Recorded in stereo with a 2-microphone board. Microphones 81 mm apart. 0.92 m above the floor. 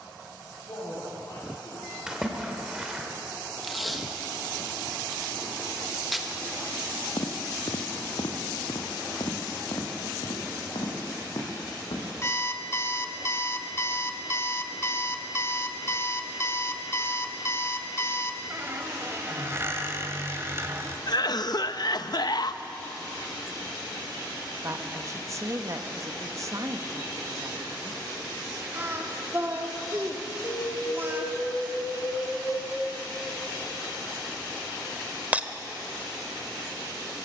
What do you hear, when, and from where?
0.7 s a man speaking: 60° left (ahead or behind), 6.5 m
2.1 s a splash: 10° right (ahead or behind), 2.5 m
3.6 s tape being pulled: centre (ahead or behind), 1.4 m
7.2 s footsteps: 60° left (ahead or behind), 2 m; by 12.0 s 80° left, 6.5 m
12.2 s an alarm clock: 35° left (ahead or behind), 1.3 m
18.5 s a squeak: 30° right (ahead or behind), 1.7 m
21.1 s a cough: 55° left (ahead or behind), 0.8 m
24.6 s a woman speaking: 40° right (ahead or behind), 1.4 m
28.7 s singing: 25° right (ahead or behind), 2.5 m
30.4 s an alarm: 50° left (ahead or behind), 5.5 m
35.3 s breaking glass: 20° right (ahead or behind), 0.9 m